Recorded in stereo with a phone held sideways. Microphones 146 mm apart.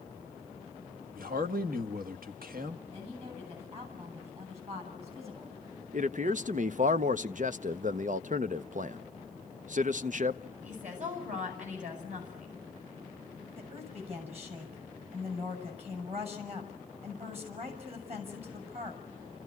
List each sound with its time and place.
1.1 s a man speaking: 75° right (ahead or behind), 1.3 m
2.9 s a woman speaking: 45° right (ahead or behind), 9 m
5.9 s a man speaking: 60° right (ahead or behind), 0.8 m
10.6 s a woman speaking: 55° right (ahead or behind), 9 m
13.6 s a woman speaking: 45° right (ahead or behind), 6.5 m